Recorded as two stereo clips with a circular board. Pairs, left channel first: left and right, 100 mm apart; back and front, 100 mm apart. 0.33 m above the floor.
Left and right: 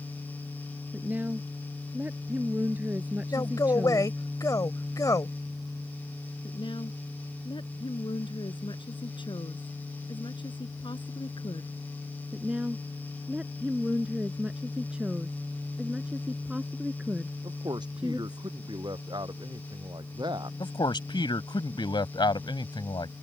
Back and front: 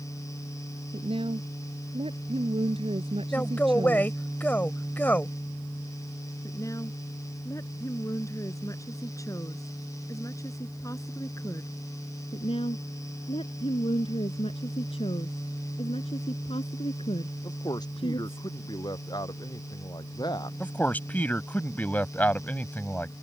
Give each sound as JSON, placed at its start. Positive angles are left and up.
{"t": 0.9, "sound": "a woman speaking", "azimuth_deg": -15}
{"t": 3.3, "sound": "a man speaking", "azimuth_deg": 120}
{"t": 6.4, "sound": "a woman speaking", "azimuth_deg": 125}
{"t": 12.3, "sound": "a woman speaking", "azimuth_deg": -170}
{"t": 17.4, "sound": "a man speaking", "azimuth_deg": -135}
{"t": 20.6, "sound": "a man speaking", "azimuth_deg": 110}